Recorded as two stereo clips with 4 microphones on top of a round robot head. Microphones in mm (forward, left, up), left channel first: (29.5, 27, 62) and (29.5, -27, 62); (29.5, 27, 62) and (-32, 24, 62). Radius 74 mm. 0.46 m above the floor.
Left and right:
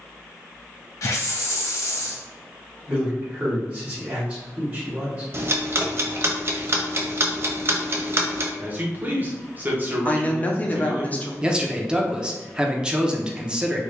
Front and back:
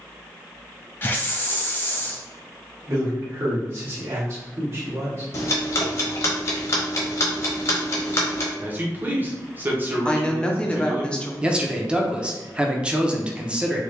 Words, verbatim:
Billy heard Sissy ask who she was. "As you please," said Sir I know Reginald nothing about severely. Mister Yesterday Douglas, having chosen to consider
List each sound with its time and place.
1.0 s a hiss: 60° left, 0.5 m
2.9 s a man speaking: 145° right, 1.9 m
5.3 s ticking: 50° right, 0.6 m
8.6 s a man speaking: 130° right, 0.9 m
10.1 s a woman speaking: 65° left, 0.9 m
11.4 s a man speaking: 135° right, 0.7 m